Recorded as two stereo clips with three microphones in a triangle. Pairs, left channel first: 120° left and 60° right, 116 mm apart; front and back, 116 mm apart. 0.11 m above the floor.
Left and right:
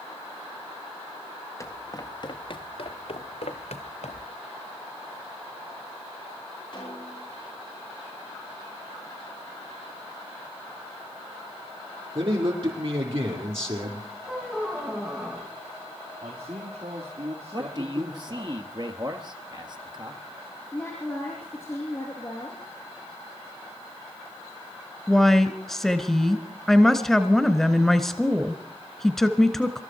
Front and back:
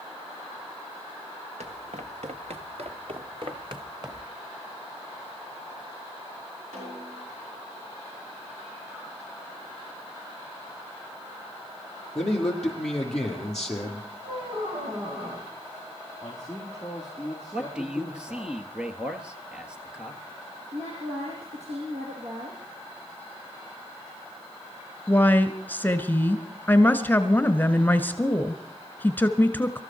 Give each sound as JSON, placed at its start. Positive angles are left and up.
{"t": 1.6, "sound": "footsteps", "azimuth_deg": -175, "distance_m": 1.9}
{"t": 6.7, "sound": "a snare drum", "azimuth_deg": 170, "distance_m": 8.5}
{"t": 12.2, "sound": "a man speaking", "azimuth_deg": -85, "distance_m": 4.0}
{"t": 14.2, "sound": "a squeak", "azimuth_deg": -140, "distance_m": 4.5}
{"t": 16.2, "sound": "a man speaking", "azimuth_deg": -85, "distance_m": 3.5}
{"t": 17.5, "sound": "a man speaking", "azimuth_deg": -100, "distance_m": 1.9}
{"t": 20.7, "sound": "a woman speaking", "azimuth_deg": -170, "distance_m": 5.0}
{"t": 25.1, "sound": "a woman speaking", "azimuth_deg": 40, "distance_m": 1.1}